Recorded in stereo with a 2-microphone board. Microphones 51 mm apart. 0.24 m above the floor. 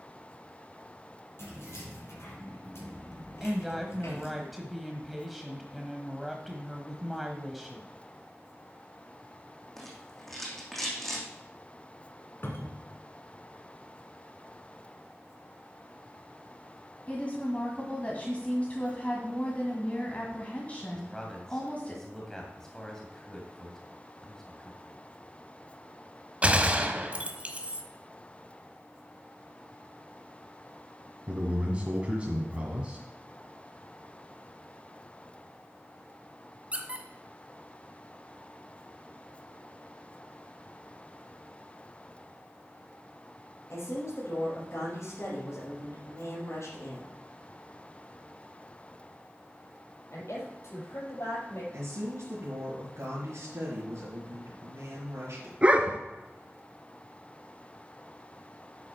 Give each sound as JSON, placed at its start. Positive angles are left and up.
{"t": 1.4, "sound": "keys jangling", "side_deg": 65, "distance_m": 5.0}
{"t": 3.4, "sound": "a woman speaking", "side_deg": -5, "distance_m": 1.1}
{"t": 9.8, "sound": "a rattle", "side_deg": 10, "distance_m": 3.0}
{"t": 12.4, "sound": "a cupboard door", "side_deg": 50, "distance_m": 1.9}
{"t": 17.1, "sound": "a woman speaking", "side_deg": 30, "distance_m": 1.6}
{"t": 20.9, "sound": "a man speaking", "side_deg": 10, "distance_m": 1.8}
{"t": 26.4, "sound": "a gunshot", "side_deg": -30, "distance_m": 1.0}
{"t": 31.3, "sound": "a man speaking", "side_deg": -25, "distance_m": 1.9}
{"t": 36.7, "sound": "a squeak", "side_deg": -30, "distance_m": 1.3}
{"t": 43.7, "sound": "a woman speaking", "side_deg": 80, "distance_m": 6.0}
{"t": 50.1, "sound": "a woman speaking", "side_deg": 70, "distance_m": 6.0}
{"t": 51.7, "sound": "a woman speaking", "side_deg": -70, "distance_m": 4.0}
{"t": 55.6, "sound": "a dog barking", "side_deg": -25, "distance_m": 1.0}